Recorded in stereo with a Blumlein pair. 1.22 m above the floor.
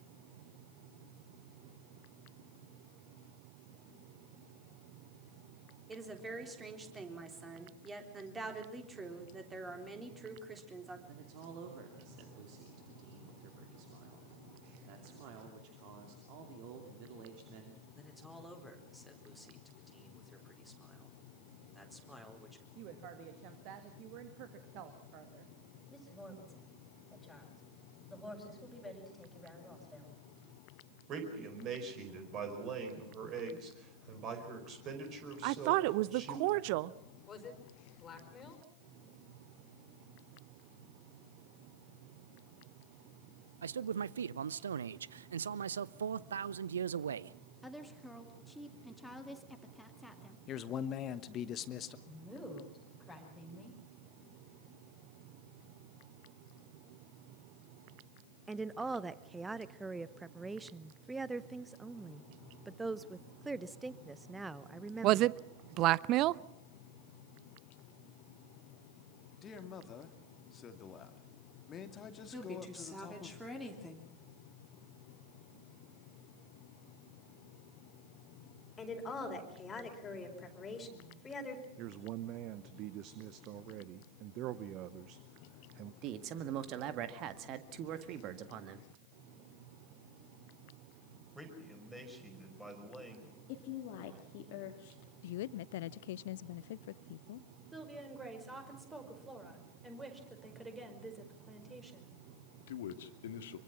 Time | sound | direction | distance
5.9 | a woman speaking | 15° right | 3.5 m
11.1 | a man speaking | 45° right | 2.5 m
18.0 | a man speaking | 5° right | 4.5 m
22.8 | a woman speaking | 40° right | 2 m
25.9 | a woman speaking | 5° right | 6 m
31.1 | a man speaking | 35° right | 4.5 m
35.4 | a woman speaking | 45° right | 0.7 m
37.3 | a man speaking | 25° left | 4 m
43.6 | a man speaking | 70° right | 0.5 m
47.6 | a woman speaking | straight ahead | 1.9 m
50.5 | a man speaking | 30° left | 1.2 m
52.1 | a woman speaking | 5° right | 4.5 m
58.5 | a woman speaking | 10° right | 0.6 m
65.0 | a man speaking | 35° right | 0.5 m
69.4 | a man speaking | 25° left | 2.5 m
72.3 | a woman speaking | straight ahead | 3 m
78.8 | a woman speaking | 20° left | 4 m
81.8 | a man speaking | 35° right | 0.8 m
86.0 | a man speaking | 35° right | 1.7 m
91.3 | a man speaking | 5° right | 5 m
93.5 | a woman speaking | 45° left | 2 m
95.2 | a woman speaking | 55° left | 0.6 m
97.7 | a woman speaking | 15° right | 4.5 m
102.7 | a man speaking | 60° left | 2 m